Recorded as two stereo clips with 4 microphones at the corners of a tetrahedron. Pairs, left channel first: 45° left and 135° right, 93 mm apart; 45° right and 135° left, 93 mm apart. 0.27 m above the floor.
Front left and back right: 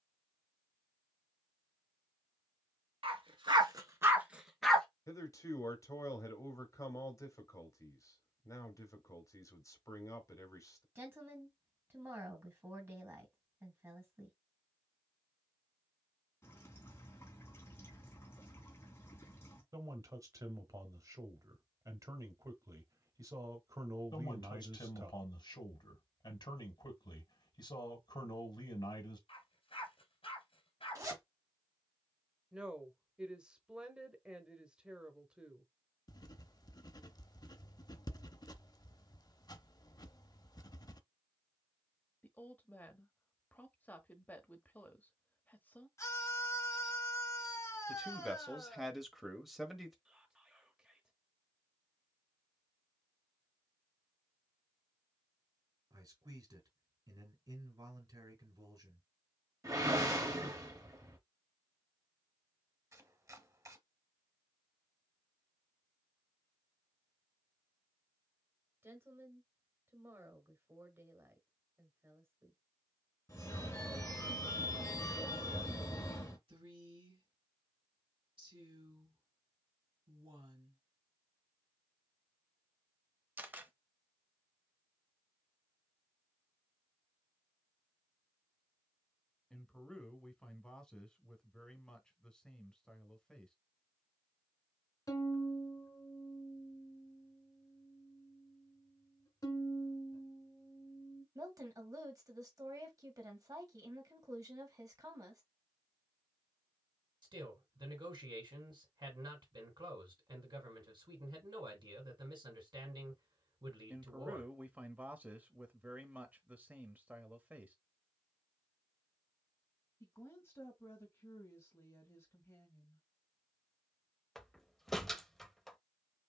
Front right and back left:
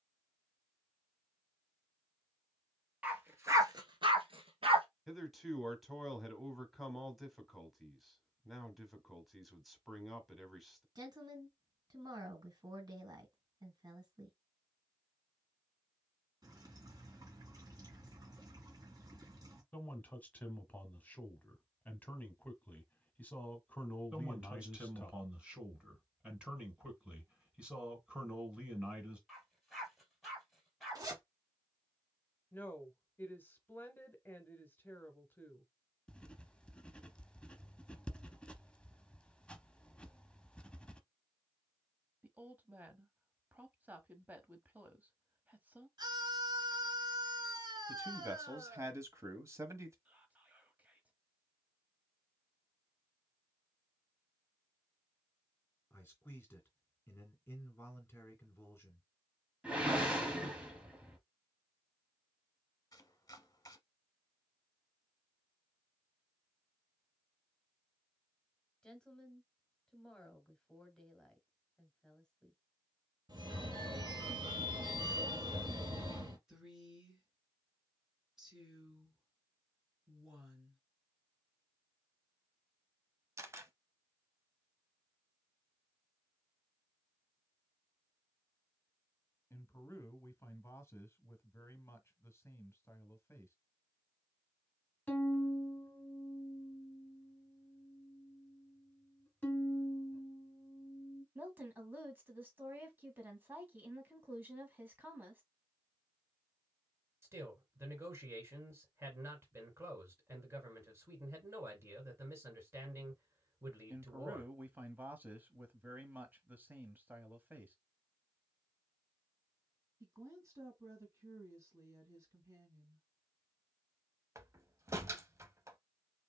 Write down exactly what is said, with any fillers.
Hitherto our toil had overcome all difficulties. Now difficulties would spring up at every step. Gentlemen, tomorrow before daylight, and fell asleep. Someone touched him upon the shoulder, and turning quickly, he saw Colonel Someone Leonidas touched him Tuck. upon the shoulder, and turning quickly, he saw Colonel Leonidas. No, it is splendid, and it is terrible, too. The old man, propped up in bed with pillows, had sunk. The two vessels had as crew seventy. I squeezed it in an involuntary convulsion. Gentlemen, tomorrow before daylight, and fell asleep. Three, two, one. In Peru, we find vases with very much the same style of face. Milton alludes to the story of Cupid and Psyche in the conclusion of his Comus. Still, the negotiations had not been closed, and the government of Sweden had no idea that the misunderstanding would lead in to Peru, war. In Peru, we find vases with very much the same style of face. He glanced up rather curiously at his companion.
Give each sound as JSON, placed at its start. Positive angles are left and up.
{"t": 3.0, "sound": "a dog barking", "azimuth_deg": -150, "distance_m": 1.4}
{"t": 5.1, "sound": "a man speaking", "azimuth_deg": 45, "distance_m": 1.3}
{"t": 10.9, "sound": "a woman speaking", "azimuth_deg": 165, "distance_m": 2.5}
{"t": 16.4, "sound": "dripping", "azimuth_deg": 100, "distance_m": 3.0}
{"t": 19.7, "sound": "a man speaking", "azimuth_deg": -105, "distance_m": 1.2}
{"t": 24.1, "sound": "a man speaking", "azimuth_deg": 60, "distance_m": 2.5}
{"t": 29.3, "sound": "a dog barking", "azimuth_deg": 50, "distance_m": 2.0}
{"t": 30.9, "sound": "a zipper", "azimuth_deg": 175, "distance_m": 1.9}
{"t": 32.5, "sound": "a woman speaking", "azimuth_deg": -70, "distance_m": 0.9}
{"t": 36.1, "sound": "writing", "azimuth_deg": 30, "distance_m": 0.6}
{"t": 42.2, "sound": "a woman speaking", "azimuth_deg": 95, "distance_m": 1.0}
{"t": 46.0, "sound": "a scream", "azimuth_deg": 100, "distance_m": 2.5}
{"t": 47.9, "sound": "a man speaking", "azimuth_deg": 140, "distance_m": 1.2}
{"t": 50.0, "sound": "whispering", "azimuth_deg": 165, "distance_m": 1.2}
{"t": 55.9, "sound": "a man speaking", "azimuth_deg": -110, "distance_m": 2.0}
{"t": 59.6, "sound": "a whoosh", "azimuth_deg": -155, "distance_m": 1.4}
{"t": 62.9, "sound": "chopping", "azimuth_deg": -85, "distance_m": 0.8}
{"t": 68.8, "sound": "a woman speaking", "azimuth_deg": -115, "distance_m": 1.3}
{"t": 73.3, "sound": "a phone ringing", "azimuth_deg": 100, "distance_m": 2.5}
{"t": 76.5, "sound": "a woman speaking", "azimuth_deg": -145, "distance_m": 2.0}
{"t": 83.4, "sound": "a camera shutter", "azimuth_deg": 165, "distance_m": 0.9}
{"t": 89.5, "sound": "a man speaking", "azimuth_deg": -30, "distance_m": 1.1}
{"t": 95.1, "sound": "a violin", "azimuth_deg": 20, "distance_m": 1.6}
{"t": 101.3, "sound": "a woman speaking", "azimuth_deg": -165, "distance_m": 1.9}
{"t": 107.2, "sound": "a man speaking", "azimuth_deg": -165, "distance_m": 2.5}
{"t": 113.9, "sound": "a man speaking", "azimuth_deg": 175, "distance_m": 1.0}
{"t": 120.0, "sound": "a woman speaking", "azimuth_deg": 95, "distance_m": 2.0}
{"t": 124.3, "sound": "a door slam", "azimuth_deg": 130, "distance_m": 0.7}